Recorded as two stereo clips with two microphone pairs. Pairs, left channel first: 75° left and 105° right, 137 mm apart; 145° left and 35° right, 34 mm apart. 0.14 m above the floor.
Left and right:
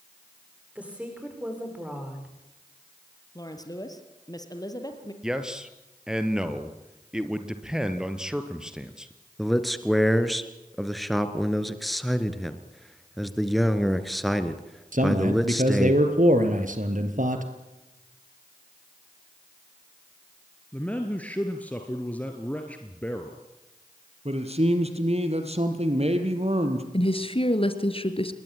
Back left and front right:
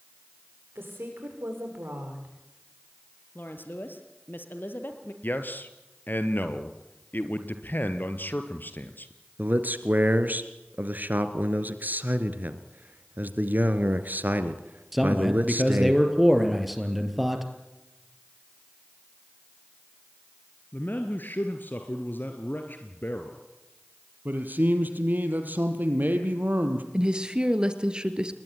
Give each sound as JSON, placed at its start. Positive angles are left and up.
{"t": 0.8, "sound": "a woman speaking", "azimuth_deg": -25, "distance_m": 9.5}
{"t": 3.4, "sound": "a woman speaking", "azimuth_deg": 135, "distance_m": 3.5}
{"t": 5.2, "sound": "a man speaking", "azimuth_deg": 170, "distance_m": 2.5}
{"t": 9.4, "sound": "a man speaking", "azimuth_deg": -15, "distance_m": 2.0}
{"t": 14.9, "sound": "a man speaking", "azimuth_deg": -120, "distance_m": 3.5}
{"t": 20.7, "sound": "a man speaking", "azimuth_deg": 155, "distance_m": 2.5}
{"t": 24.2, "sound": "a man speaking", "azimuth_deg": -60, "distance_m": 4.0}
{"t": 26.9, "sound": "a woman speaking", "azimuth_deg": 35, "distance_m": 2.5}